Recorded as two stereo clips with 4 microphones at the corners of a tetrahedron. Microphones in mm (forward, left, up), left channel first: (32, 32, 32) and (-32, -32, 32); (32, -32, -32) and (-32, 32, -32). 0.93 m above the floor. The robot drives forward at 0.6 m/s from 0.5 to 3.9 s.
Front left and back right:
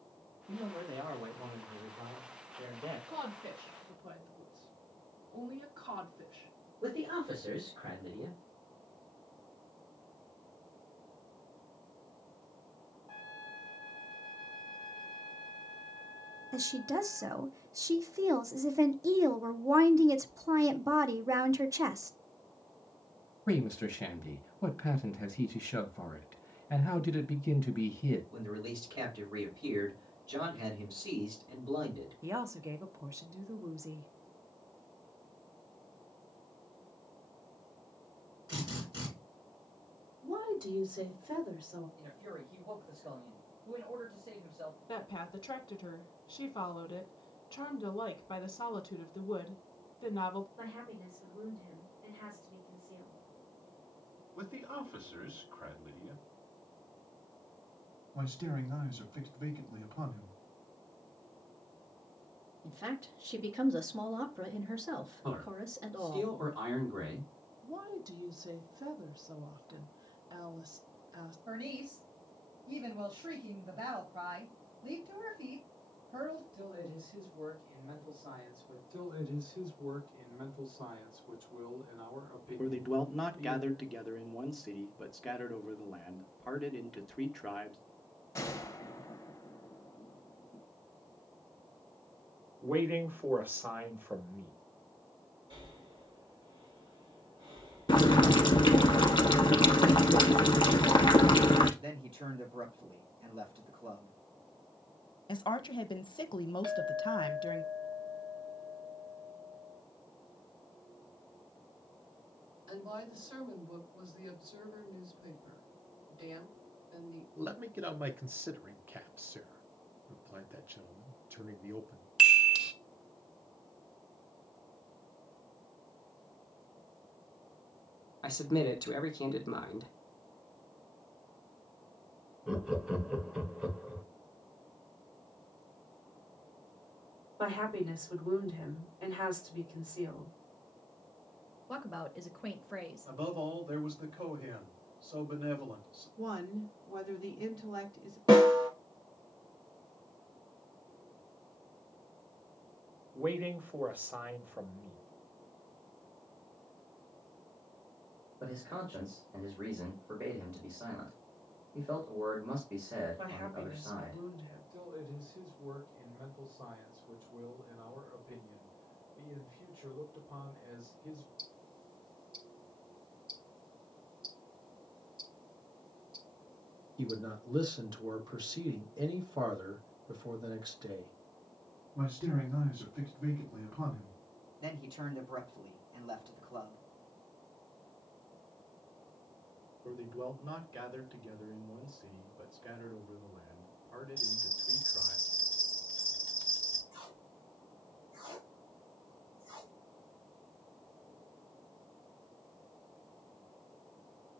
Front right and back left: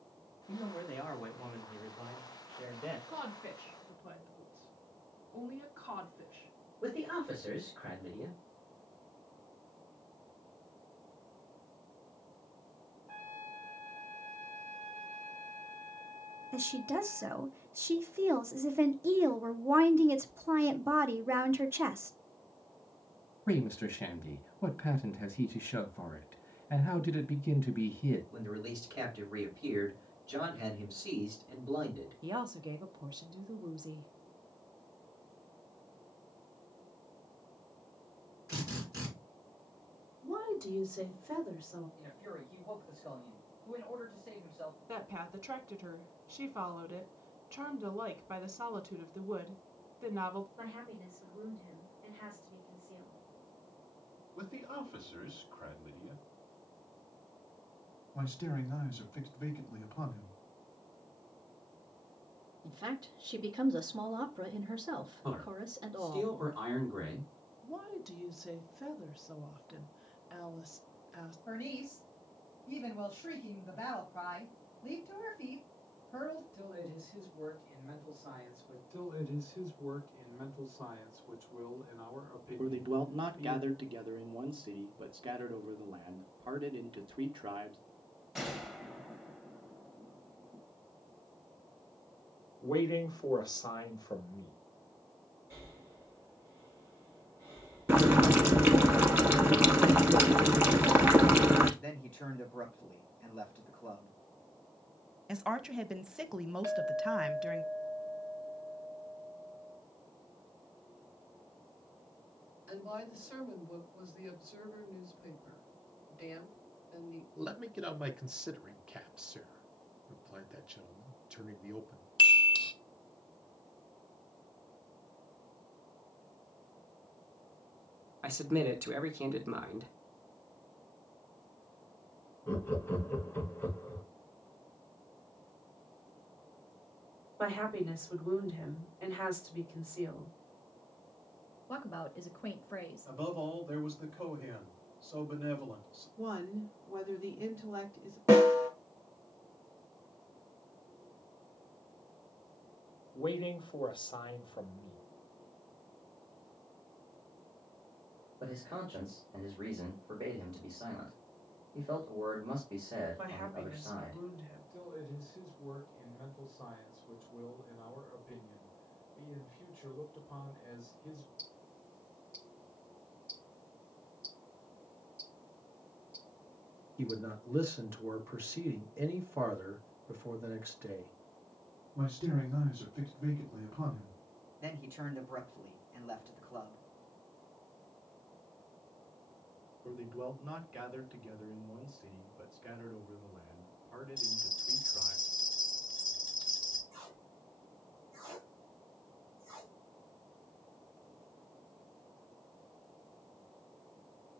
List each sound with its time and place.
0.5 s a man speaking: 100° right, 1.4 m; by 3.0 s 145° right, 2 m
3.1 s a woman speaking: 150° right, 1.6 m; by 6.5 s 160° right, 2.0 m
6.8 s a man speaking: 155° right, 2.5 m
13.1 s a trumpet: 160° right, 2.5 m
16.5 s a woman speaking: 175° right, 0.5 m
23.5 s a man speaking: 5° right, 0.7 m
28.3 s a man speaking: 175° right, 4.5 m
32.2 s a woman speaking: 170° left, 0.7 m
38.5 s a drill: 170° right, 4.5 m
40.2 s a woman speaking: 170° right, 3.5 m
42.0 s a man speaking: 135° right, 1.8 m
44.9 s a woman speaking: 80° left, 1.0 m
50.6 s a woman speaking: straight behind, 2.5 m
54.4 s a man speaking: 170° left, 2.5 m
58.1 s a man speaking: 115° right, 1.4 m
62.6 s a woman speaking: 170° left, 1.2 m
65.2 s a man speaking: 170° right, 3 m
67.6 s a woman speaking: 140° right, 0.9 m
71.5 s a woman speaking: 115° right, 1.4 m
76.5 s a man speaking: 160° right, 4.5 m
78.9 s a man speaking: 170° right, 3 m
82.6 s a man speaking: 135° left, 1.0 m
88.3 s a gunshot: 50° left, 0.6 m
92.6 s a man speaking: 70° right, 1.0 m
95.5 s breathing: 165° right, 4 m
97.9 s boiling: 70° left, 0.8 m
101.8 s a man speaking: 125° right, 1.6 m
105.3 s a woman speaking: 55° left, 0.6 m
106.6 s a clink: 170° right, 1.4 m
112.7 s a woman speaking: 160° right, 4 m
117.4 s a man speaking: 160° right, 0.6 m
122.2 s a chime: 55° right, 0.6 m
128.2 s a man speaking: 80° left, 1.0 m
132.5 s laughter: 65° right, 0.9 m
137.4 s a woman speaking: 165° right, 4 m
141.7 s a woman speaking: 40° right, 0.7 m
143.1 s a man speaking: 165° right, 4 m
146.2 s a woman speaking: 170° right, 1.7 m
148.3 s a snare drum: 170° right, 1.6 m
153.2 s a man speaking: 65° right, 0.8 m
158.4 s a man speaking: 170° left, 1.9 m
163.2 s a woman speaking: 155° right, 3 m
164.7 s a man speaking: 125° right, 1.5 m
171.4 s ticking: 155° right, 0.8 m
177.0 s a man speaking: 165° right, 1.3 m
181.9 s a man speaking: 165° left, 2.5 m
184.6 s a man speaking: 160° right, 2.5 m
189.8 s a man speaking: 150° right, 3.5 m
194.2 s a bell: 120° left, 1.0 m
196.9 s tape being pulled: 170° right, 3.5 m